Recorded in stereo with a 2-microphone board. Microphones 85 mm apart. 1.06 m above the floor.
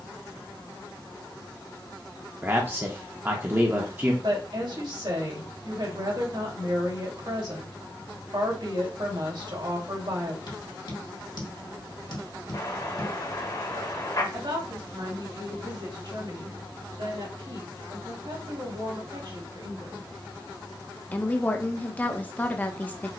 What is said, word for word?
Perhaps if I could leave a few... But as you say, you had rather not marry at present. Far be it from us to offer violence. About this time he came to visit Germany, then at peace, and professing a warm affection for England. Emily Wharton had doubtless thought about these things.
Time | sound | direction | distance
2.4 | a man speaking | 25° right (ahead or behind) | 0.8 m
4.2 | a woman speaking | 65° right (ahead or behind) | 2 m
10.5 | tapping | 65° left (ahead or behind) | 1.7 m
12.5 | an explosion | 45° left (ahead or behind) | 1.2 m
14.3 | a woman speaking | 70° right (ahead or behind) | 2.5 m
21.1 | a woman speaking | 20° left (ahead or behind) | 0.7 m